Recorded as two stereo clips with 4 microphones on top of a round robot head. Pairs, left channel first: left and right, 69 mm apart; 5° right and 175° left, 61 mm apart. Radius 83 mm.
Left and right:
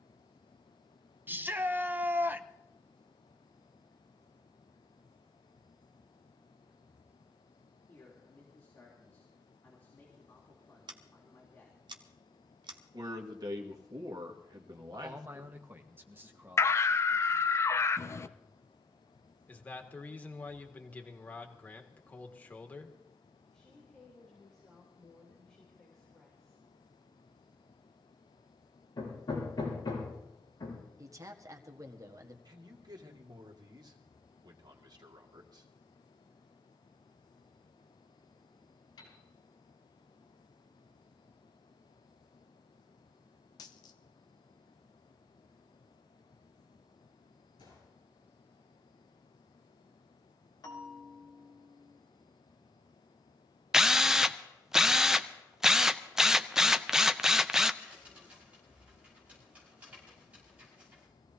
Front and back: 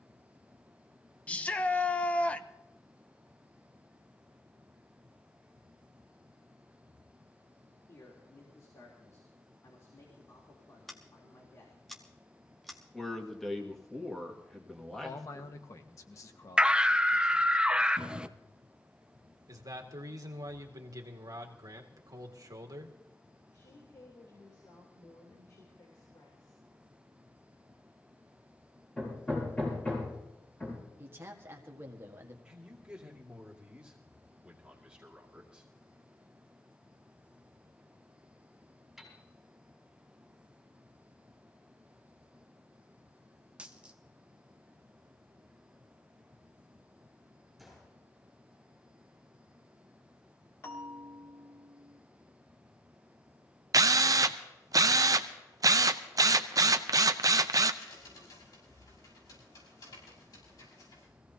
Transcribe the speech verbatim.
Shit! Here, amid this darkness, I must make an awful plunge and find my death. Where the day before had been laughter. Call my own acquaintance, Missus Crawley. Is that the reason why you've been giving Rod Grant the cold shoulder? She favored himself more than she could express. He taps at the window and the... Can you get any more of these? Went on Mister Roberts.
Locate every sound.
1.3 s a shout: 55° right, 0.9 m
7.9 s a man speaking: 25° left, 3.5 m
10.9 s scissors: 95° right, 0.5 m
12.9 s a man speaking: 90° right, 1.9 m
14.9 s a man speaking: 30° right, 1.5 m
16.6 s a scream: 110° left, 0.9 m
19.5 s a man speaking: 155° left, 1.9 m
23.5 s a woman speaking: 5° left, 3 m
29.0 s hammering: 65° left, 6.5 m
31.0 s a man speaking: 130° right, 1.5 m
32.5 s a man speaking: 110° right, 2 m
39.0 s a piano: 85° left, 6.5 m
43.6 s a dropped coin: 105° left, 0.6 m
47.6 s a gunshot: 85° left, 9.5 m
50.6 s a bell: 45° left, 3 m
53.7 s a drill: 175° right, 0.7 m
57.8 s a crack: 20° right, 5.5 m